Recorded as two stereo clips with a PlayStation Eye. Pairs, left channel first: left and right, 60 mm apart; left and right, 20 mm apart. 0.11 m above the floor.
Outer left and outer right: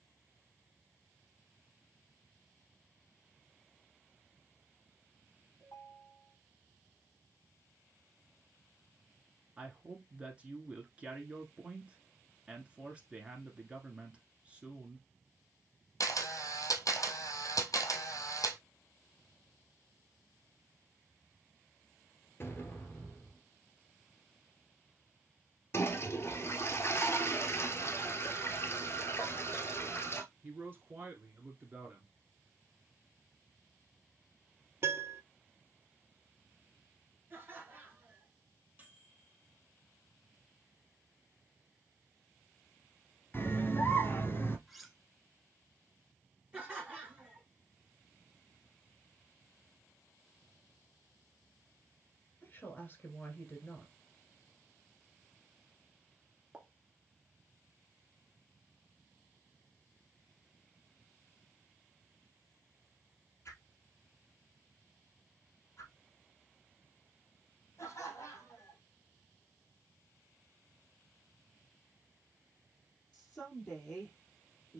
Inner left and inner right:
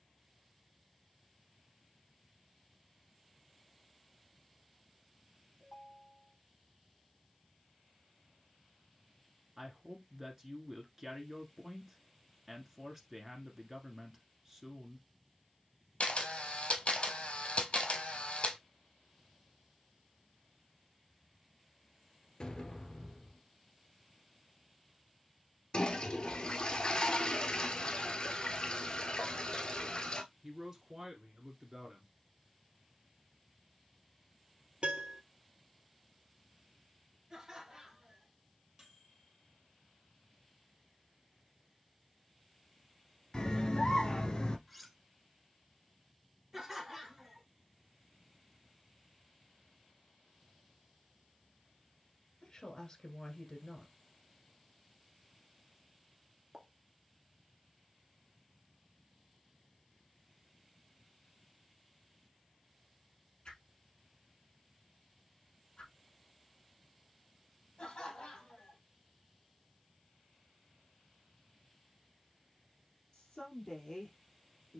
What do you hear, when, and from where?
5.6 s a ringtone: 50° left (ahead or behind), 2.5 m
9.6 s a woman speaking: 20° right (ahead or behind), 1.2 m
16.0 s a camera shutter: 70° left (ahead or behind), 1.0 m
22.4 s an explosion: 40° left (ahead or behind), 1.0 m
25.7 s a toilet flushing: 40° left (ahead or behind), 0.9 m
30.4 s a man speaking: 30° right (ahead or behind), 1.4 m
34.8 s a piano: 50° right (ahead or behind), 0.7 m
37.3 s laughter: 35° right (ahead or behind), 1.7 m
38.8 s a microwave: 25° right (ahead or behind), 1.7 m
43.3 s a scream: 35° left (ahead or behind), 1.3 m
44.7 s cutlery clinking: centre (ahead or behind), 0.6 m
46.5 s laughter: 15° right (ahead or behind), 1.1 m
52.4 s a woman speaking: 30° left (ahead or behind), 1.3 m
56.5 s a pop: 20° right (ahead or behind), 1.0 m
63.5 s a whoosh: 50° left (ahead or behind), 3 m
67.8 s laughter: 45° left (ahead or behind), 3 m
73.1 s a woman speaking: 25° left (ahead or behind), 2.5 m